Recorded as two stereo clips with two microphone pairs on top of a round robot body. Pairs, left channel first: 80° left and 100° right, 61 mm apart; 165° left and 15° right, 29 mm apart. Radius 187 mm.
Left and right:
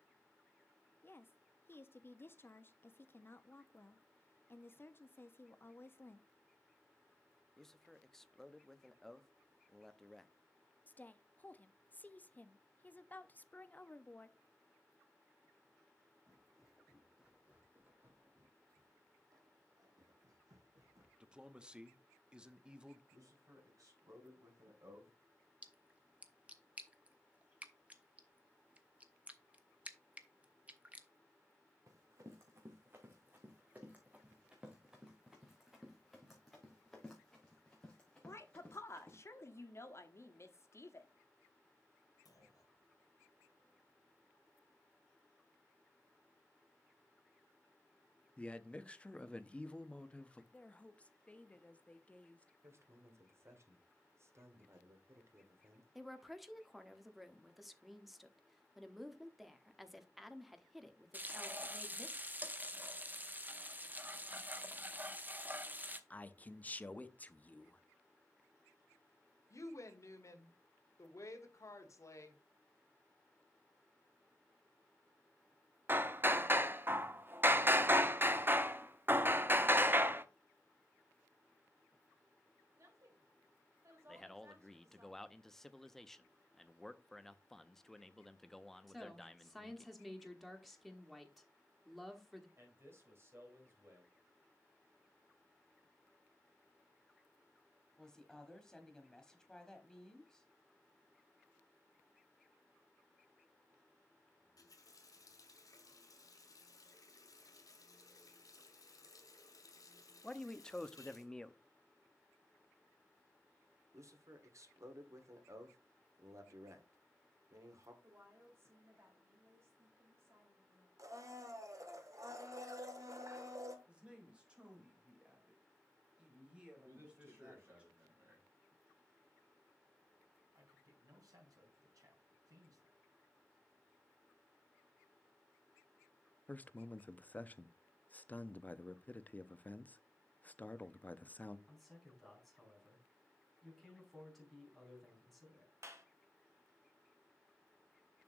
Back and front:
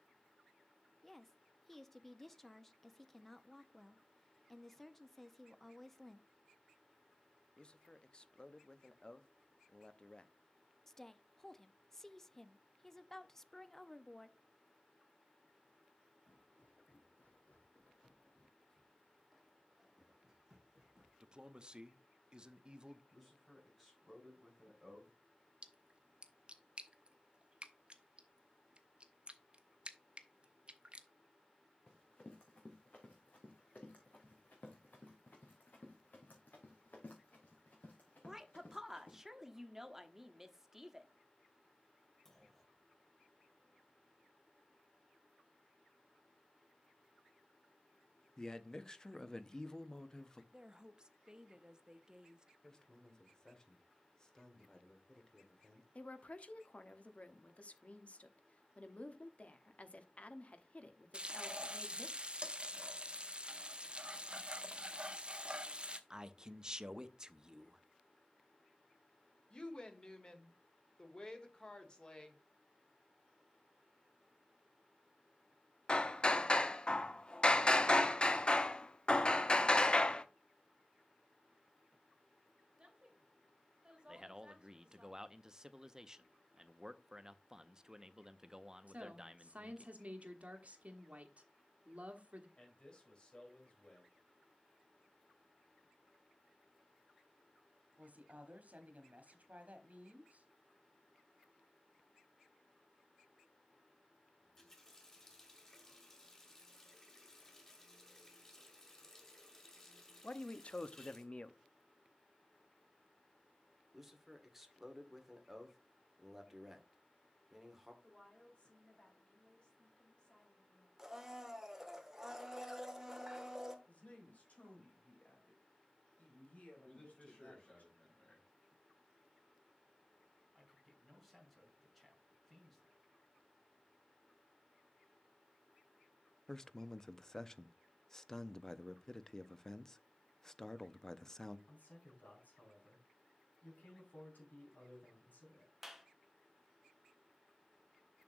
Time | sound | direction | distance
1.0 | a woman speaking | 90° left | 0.8 m
7.6 | a man speaking | 170° left | 0.8 m
10.9 | a woman speaking | 105° left | 0.7 m
16.3 | footsteps | 165° left | 2.5 m
21.2 | a man speaking | 45° right | 1.0 m
23.1 | a man speaking | 125° right | 3.5 m
25.6 | a splash | 50° right | 1.3 m
31.9 | running footsteps | 140° right | 2 m
38.2 | a woman speaking | 55° left | 1.3 m
42.2 | a clunk | 90° left | 3 m
48.4 | a man speaking | 135° left | 1.0 m
50.5 | a woman speaking | 20° left | 1.0 m
52.6 | a man speaking | 135° right | 2.5 m
56.0 | a woman speaking | 175° left | 1.3 m
61.1 | frying | 55° right | 1.1 m
66.1 | a man speaking | 25° left | 0.9 m
69.5 | a woman speaking | 110° left | 1.8 m
75.9 | hammering | 145° right | 0.8 m
82.8 | a woman speaking | 75° right | 2.5 m
84.1 | a man speaking | 15° right | 0.8 m
88.9 | a woman speaking | 20° right | 1.3 m
92.6 | a man speaking | 140° right | 4 m
98.0 | a woman speaking | 10° right | 1.4 m
104.4 | a running tap | 90° left | 2 m
110.2 | a man speaking | 160° left | 0.9 m
113.9 | a man speaking | 95° right | 2.0 m
118.0 | a woman speaking | 140° right | 3.5 m
121.0 | a blender | 90° right | 1.6 m
123.9 | a woman speaking | 170° right | 3.5 m
126.8 | a man speaking | 145° right | 5 m
130.6 | a man speaking | 110° right | 4 m
136.5 | a man speaking | 115° left | 0.7 m
141.7 | a man speaking | 165° left | 4.5 m
145.8 | a clap | 95° right | 1.7 m